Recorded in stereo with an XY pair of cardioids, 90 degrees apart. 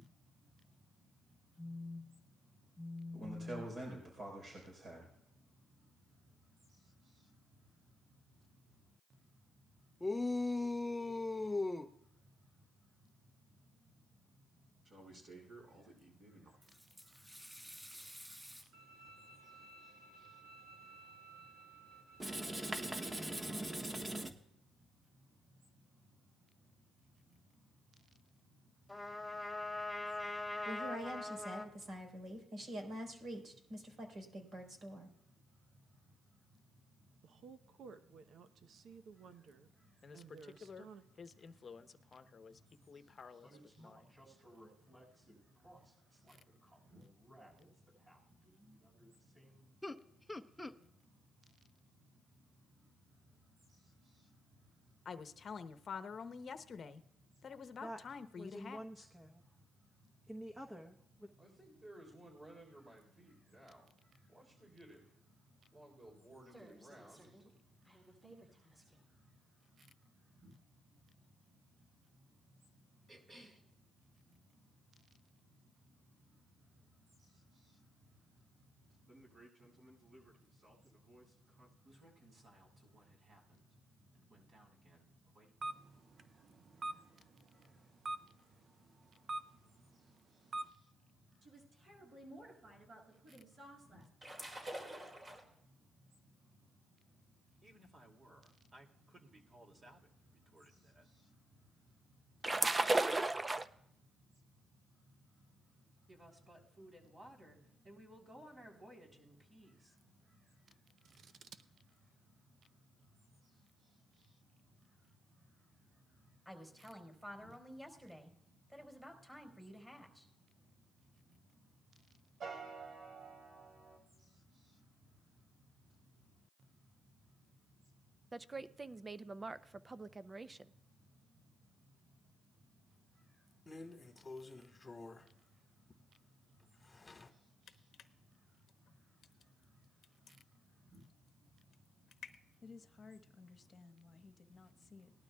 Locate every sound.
1.6 s a phone buzzing: 20° left, 1.3 m
3.1 s a man speaking: 45° right, 4.5 m
10.0 s a shout: 15° left, 0.6 m
14.8 s a man speaking: 50° right, 8.5 m
16.6 s a running tap: 10° right, 7.5 m
18.7 s a violin: 70° right, 4 m
22.2 s writing: 20° right, 1.4 m
28.9 s a trumpet: 10° left, 2 m
30.6 s a woman speaking: 50° right, 4.5 m
37.2 s a woman speaking: 70° right, 0.9 m
40.0 s a man speaking: 45° left, 0.9 m
43.4 s a man speaking: 15° right, 7.5 m
49.8 s laughter: 10° left, 0.8 m
55.0 s a woman speaking: 50° left, 0.9 m
57.8 s a woman speaking: 10° right, 1.1 m
61.4 s a man speaking: 20° right, 4 m
66.5 s a woman speaking: 20° right, 8.5 m
73.1 s a cough: 40° right, 5.5 m
79.1 s a man speaking: 40° right, 8.5 m
81.8 s a man speaking: 50° right, 7.5 m
85.6 s a camera shutter: 45° right, 0.6 m
91.4 s a woman speaking: 45° right, 8.5 m
94.2 s a splash: 30° right, 4 m
97.6 s a man speaking: 35° right, 2.5 m
102.4 s a splash: 20° right, 0.6 m
106.1 s a woman speaking: 30° right, 4 m
111.0 s scissors: 60° right, 0.6 m
116.5 s a woman speaking: 5° right, 4 m
122.4 s a piano: 60° right, 3.5 m
128.3 s a woman speaking: 25° right, 0.6 m
133.7 s a drawer: 30° left, 1.6 m
137.7 s crushing: 65° left, 0.9 m
142.6 s a woman speaking: 40° left, 1.2 m